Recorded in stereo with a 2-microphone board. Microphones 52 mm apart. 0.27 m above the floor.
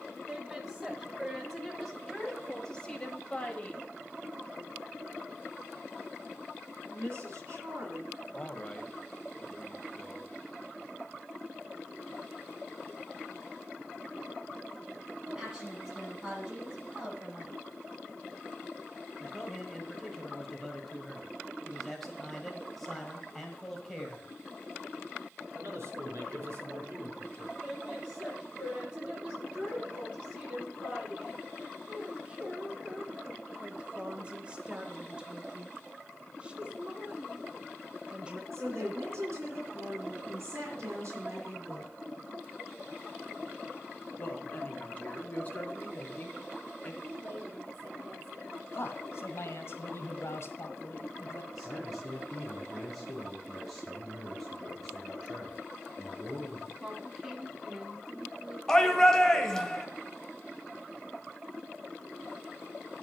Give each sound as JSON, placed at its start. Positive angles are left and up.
{"t": 0.3, "sound": "a woman speaking", "side_deg": -5, "distance_m": 2.0}
{"t": 6.9, "sound": "a woman speaking", "side_deg": -55, "distance_m": 3.5}
{"t": 8.3, "sound": "a man speaking", "side_deg": 25, "distance_m": 1.0}
{"t": 15.2, "sound": "a woman speaking", "side_deg": -20, "distance_m": 8.0}
{"t": 19.2, "sound": "a man speaking", "side_deg": 5, "distance_m": 1.5}
{"t": 25.6, "sound": "a man speaking", "side_deg": -55, "distance_m": 4.0}
{"t": 27.6, "sound": "a woman speaking", "side_deg": -25, "distance_m": 7.5}
{"t": 31.9, "sound": "a woman speaking", "side_deg": -20, "distance_m": 1.0}
{"t": 38.5, "sound": "a woman speaking", "side_deg": -55, "distance_m": 4.5}
{"t": 44.2, "sound": "a woman speaking", "side_deg": 25, "distance_m": 2.5}
{"t": 47.0, "sound": "a woman speaking", "side_deg": -60, "distance_m": 4.0}
{"t": 48.7, "sound": "a man speaking", "side_deg": 55, "distance_m": 2.0}
{"t": 51.5, "sound": "a man speaking", "side_deg": -10, "distance_m": 4.5}
{"t": 56.8, "sound": "a woman speaking", "side_deg": -15, "distance_m": 1.7}
{"t": 58.7, "sound": "a shout", "side_deg": 10, "distance_m": 1.4}